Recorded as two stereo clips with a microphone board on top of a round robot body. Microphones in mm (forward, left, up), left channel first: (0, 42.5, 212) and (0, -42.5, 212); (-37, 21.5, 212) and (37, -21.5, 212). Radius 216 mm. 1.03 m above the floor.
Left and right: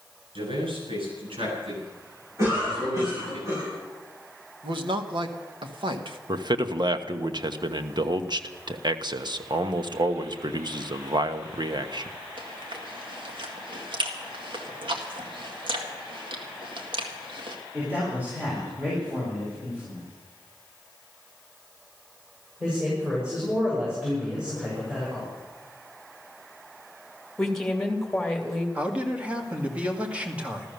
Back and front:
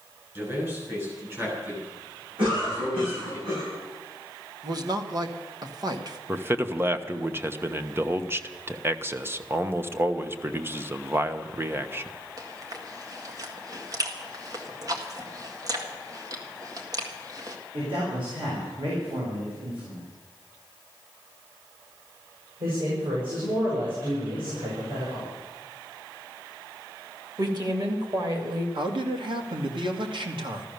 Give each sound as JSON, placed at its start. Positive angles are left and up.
{"t": 0.3, "sound": "a man speaking", "azimuth_deg": -90, "distance_m": 8.0}
{"t": 2.4, "sound": "a cough", "azimuth_deg": -35, "distance_m": 9.0}
{"t": 4.6, "sound": "a man speaking", "azimuth_deg": -70, "distance_m": 1.5}
{"t": 6.3, "sound": "a man speaking", "azimuth_deg": -85, "distance_m": 1.2}
{"t": 12.4, "sound": "chewing", "azimuth_deg": -75, "distance_m": 1.9}
{"t": 17.7, "sound": "a man speaking", "azimuth_deg": -20, "distance_m": 6.0}
{"t": 22.6, "sound": "a man speaking", "azimuth_deg": -10, "distance_m": 7.0}
{"t": 27.4, "sound": "a woman speaking", "azimuth_deg": 5, "distance_m": 3.0}
{"t": 28.8, "sound": "a man speaking", "azimuth_deg": -15, "distance_m": 2.5}